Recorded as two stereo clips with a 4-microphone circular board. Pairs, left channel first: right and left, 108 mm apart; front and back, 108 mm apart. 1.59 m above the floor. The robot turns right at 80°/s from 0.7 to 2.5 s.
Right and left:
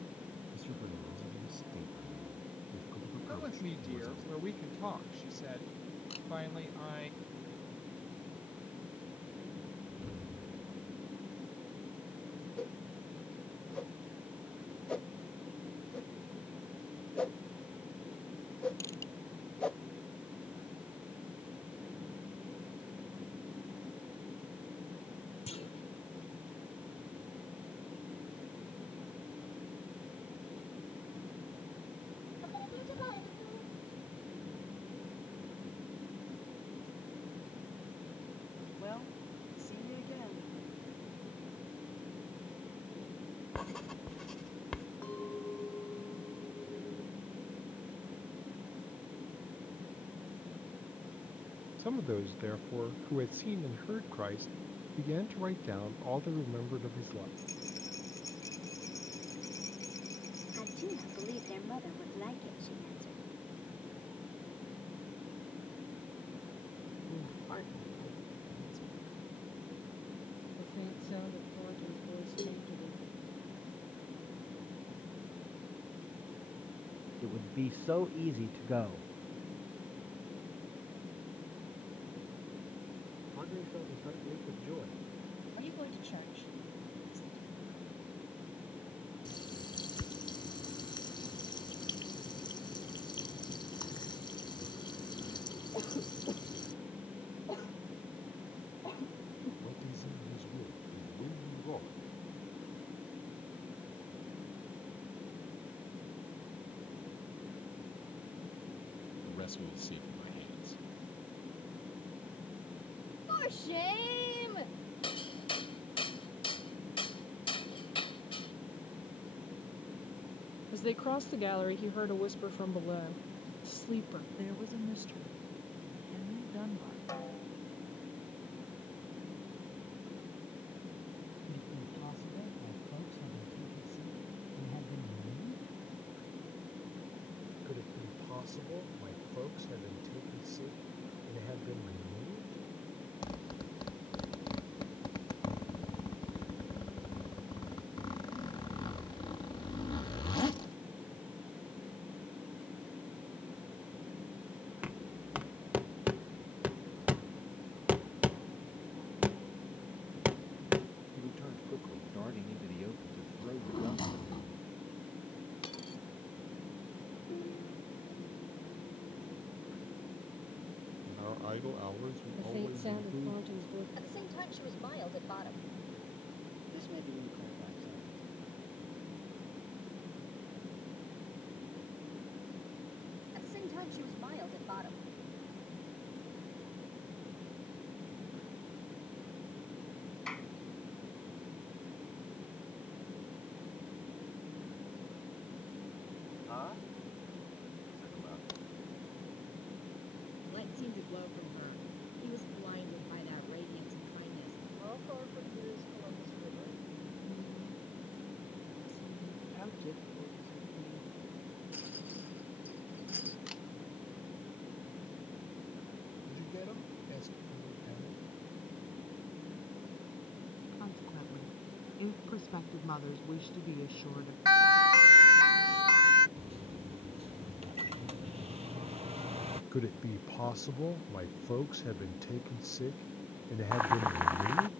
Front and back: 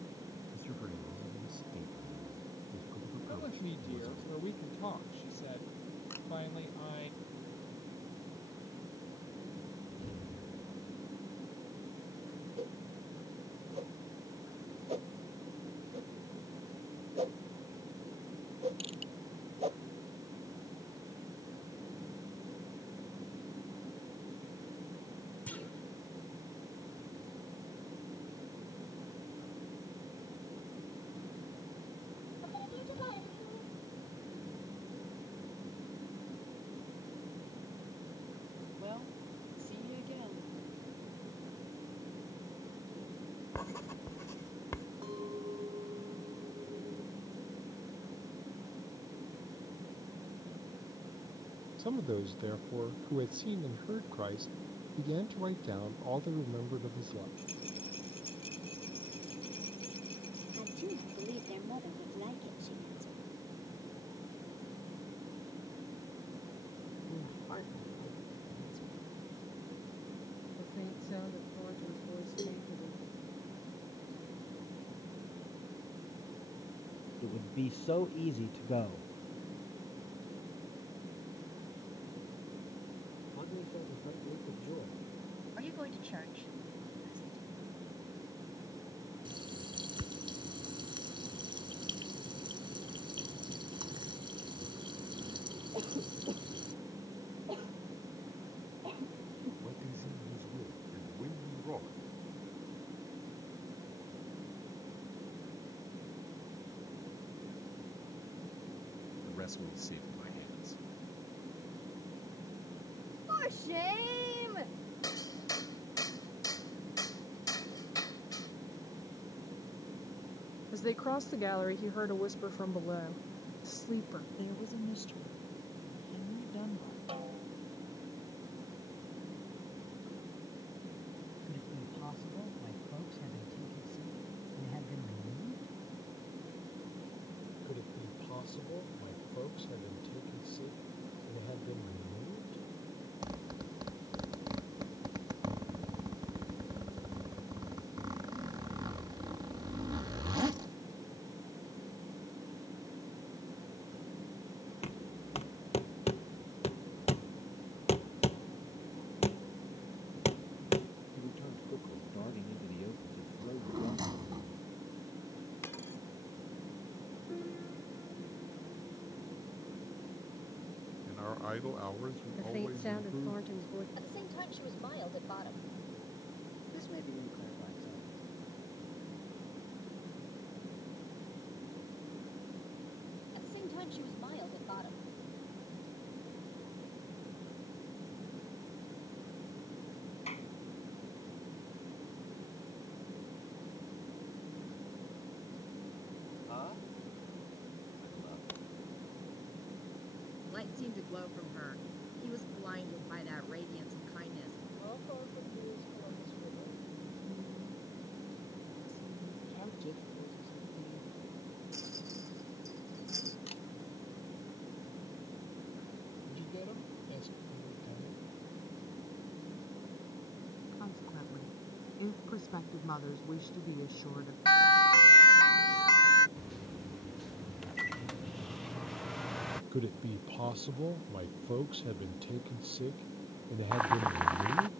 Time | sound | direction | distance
0.5 | a man speaking | 70° left | ?
3.2 | a woman speaking | 5° left | ?
6.1 | a camera shutter | 70° right | ?
9.9 | a whoosh | 15° left | ?
12.6 | a whoosh | 170° right | ?
18.8 | crushing | 155° right | ?
25.5 | a clunk | 75° right | ?
32.4 | singing | 40° right | ?
38.8 | a woman speaking | 155° right | ?
43.5 | writing | 15° right | ?
45.0 | a clink | 160° right | ?
51.8 | a man speaking | 160° left | ?
57.4 | a rattle | 30° right | ?
60.5 | a woman speaking | 170° right | ?
67.1 | a woman speaking | 40° right | ?
70.6 | a woman speaking | 55° right | ?
72.4 | a cowbell | 50° right | ?
77.2 | a man speaking | 15° left | ?
83.3 | a man speaking | 15° left | ?
85.6 | a woman speaking | 100° right | ?
89.2 | a running tap | 135° right | ?
95.7 | a cough | 145° right | ?
99.6 | a man speaking | 110° right | ?
109.3 | a man speaking | 60° right | ?
113.3 | a shout | 125° right | ?
115.0 | hammering | 55° right | ?
120.7 | a woman speaking | 55° right | ?
124.4 | a woman speaking | 20° left | ?
127.1 | a snare drum | 150° right | ?
131.5 | a man speaking | 85° right | ?
137.7 | a man speaking | 30° left | ?
143.2 | a zipper | 130° right | ?
154.8 | knocking | 15° left | ?
161.2 | a man speaking | straight ahead | ?
163.4 | a drawer | 130° right | ?
165.6 | a dropped coin | 65° right | ?
167.3 | a piano | 80° right | ?
171.1 | a man speaking | 95° left | ?
172.4 | a woman speaking | 75° left | ?
173.9 | a woman speaking | 45° right | ?
176.7 | a man speaking | 50° left | ?
183.3 | a woman speaking | 30° left | ?
190.3 | a clap | 5° right | ?
196.5 | a man speaking | 25° right | ?
198.5 | a crack | 60° right | ?
200.5 | a woman speaking | 85° right | ?
204.8 | a woman speaking | 30° left | ?
207.2 | a woman speaking | 115° right | ?
209.5 | a woman speaking | 20° right | ?
211.7 | a rattle | 150° left | ?
213.5 | a camera shutter | 10° left | ?
216.3 | a man speaking | 30° right | ?
220.7 | a woman speaking | 50° right | ?
224.4 | a siren | 40° left | ?
226.4 | a microwave | 85° left | ?
229.7 | a man speaking | 150° right | ?
233.7 | boiling | 125° left | ?